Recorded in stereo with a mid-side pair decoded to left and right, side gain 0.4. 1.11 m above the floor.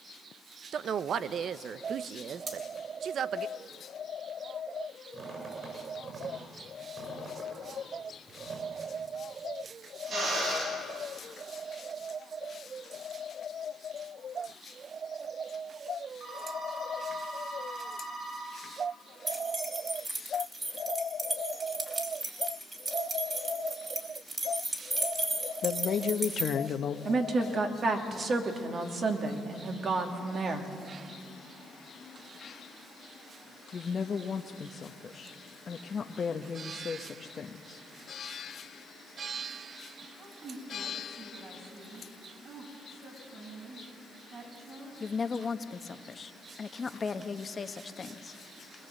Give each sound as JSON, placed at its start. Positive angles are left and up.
{"t": 0.7, "sound": "a woman speaking", "azimuth_deg": -65, "distance_m": 0.7}
{"t": 2.5, "sound": "cutlery clinking", "azimuth_deg": -55, "distance_m": 3.5}
{"t": 5.1, "sound": "a squeak", "azimuth_deg": -55, "distance_m": 9.5}
{"t": 10.1, "sound": "a drill", "azimuth_deg": -65, "distance_m": 10.0}
{"t": 16.2, "sound": "a phone ringing", "azimuth_deg": -65, "distance_m": 8.5}
{"t": 19.3, "sound": "keys jangling", "azimuth_deg": -40, "distance_m": 4.0}
{"t": 25.6, "sound": "a man speaking", "azimuth_deg": 60, "distance_m": 1.1}
{"t": 27.1, "sound": "a woman speaking", "azimuth_deg": -55, "distance_m": 2.5}
{"t": 33.7, "sound": "a woman speaking", "azimuth_deg": 40, "distance_m": 0.9}
{"t": 40.2, "sound": "a woman speaking", "azimuth_deg": -60, "distance_m": 8.0}
{"t": 45.0, "sound": "a woman speaking", "azimuth_deg": 35, "distance_m": 1.1}